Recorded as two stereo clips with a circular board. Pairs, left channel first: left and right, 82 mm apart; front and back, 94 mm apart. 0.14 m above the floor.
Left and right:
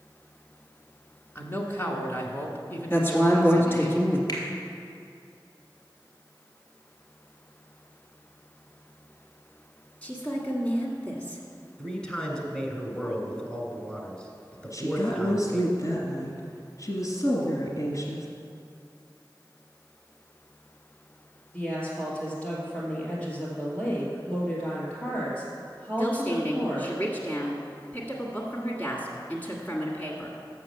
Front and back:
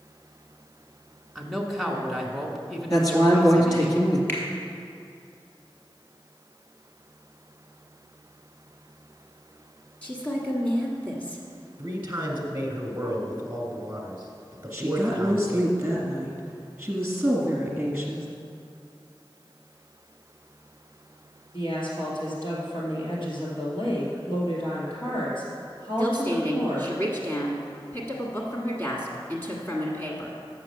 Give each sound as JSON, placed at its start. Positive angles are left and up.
{"t": 1.4, "sound": "a man speaking", "azimuth_deg": 90, "distance_m": 1.1}
{"t": 2.9, "sound": "a man speaking", "azimuth_deg": 35, "distance_m": 2.0}
{"t": 4.3, "sound": "a finger snap", "azimuth_deg": 65, "distance_m": 2.0}
{"t": 10.0, "sound": "a woman speaking", "azimuth_deg": 45, "distance_m": 1.6}
{"t": 11.8, "sound": "a man speaking", "azimuth_deg": 160, "distance_m": 1.1}
{"t": 14.7, "sound": "a woman speaking", "azimuth_deg": 100, "distance_m": 1.5}
{"t": 21.5, "sound": "a woman speaking", "azimuth_deg": 15, "distance_m": 2.5}
{"t": 26.0, "sound": "a woman speaking", "azimuth_deg": 40, "distance_m": 1.5}